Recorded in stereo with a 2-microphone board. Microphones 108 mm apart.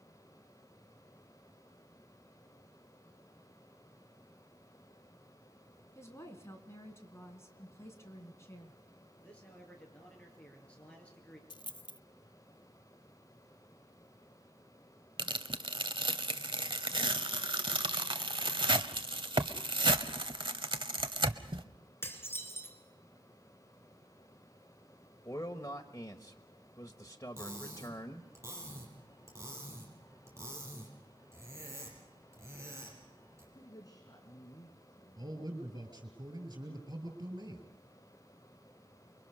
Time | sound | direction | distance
6.0 | a woman speaking | 25° left (ahead or behind) | 3.5 m
9.2 | a man speaking | 10° left (ahead or behind) | 6 m
11.5 | a dropped coin | 45° left (ahead or behind) | 0.6 m
15.2 | tearing paper | 50° right (ahead or behind) | 1.0 m
22.0 | dishes clattering | 20° left (ahead or behind) | 3.5 m
25.2 | a man speaking | 30° left (ahead or behind) | 1.3 m
27.4 | cutlery clinking | 25° right (ahead or behind) | 5.5 m
33.5 | a man speaking | 35° left (ahead or behind) | 3 m
35.2 | a man speaking | 40° right (ahead or behind) | 5.5 m